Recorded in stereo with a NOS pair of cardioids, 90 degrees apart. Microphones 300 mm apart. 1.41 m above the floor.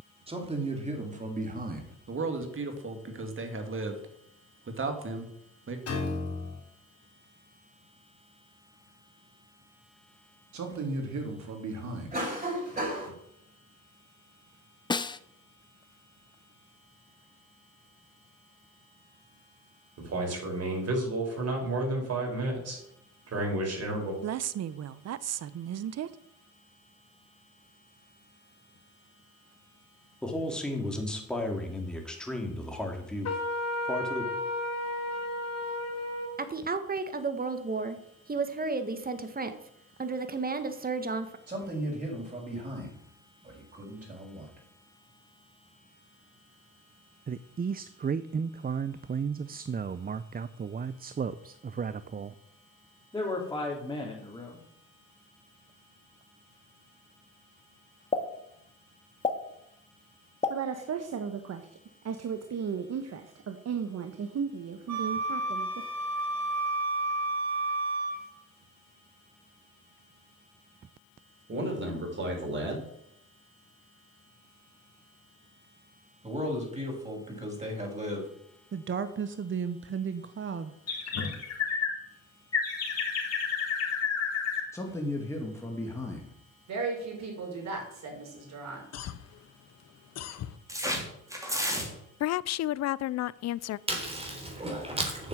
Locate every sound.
0.3 s a man speaking: 20° right, 3.5 m; by 2.0 s 30° right, 2.5 m
2.1 s a man speaking: 45° right, 2.5 m
5.9 s a piano: 55° left, 5 m
10.5 s a man speaking: 65° right, 3.5 m
12.1 s a cough: 20° right, 7 m
14.9 s a snare drum: 15° left, 0.6 m
20.0 s a man speaking: 55° right, 5.5 m
24.2 s a woman speaking: 60° right, 0.7 m
30.2 s a man speaking: 5° left, 3 m
33.2 s a trumpet: 60° left, 2.5 m
36.4 s a woman speaking: 30° right, 1.7 m
41.5 s a man speaking: 25° right, 6.5 m
47.3 s a man speaking: 30° right, 0.6 m
53.1 s a man speaking: 10° left, 4 m
58.1 s a pop: 20° left, 1.8 m
60.5 s a woman speaking: 60° right, 1.2 m
64.9 s a flute: 65° right, 3.5 m
71.5 s a man speaking: 40° right, 5.5 m
76.2 s a man speaking: 25° right, 6 m
78.7 s a woman speaking: 40° right, 0.9 m
80.9 s a bird: 55° left, 3.5 m
84.7 s a man speaking: 10° left, 2.5 m
86.7 s a woman speaking: 65° right, 5.5 m
88.9 s a cough: 60° left, 0.9 m
90.7 s tearing paper: 10° right, 3.5 m
92.2 s a woman speaking: 60° left, 0.5 m
93.9 s chewing: 20° right, 3.5 m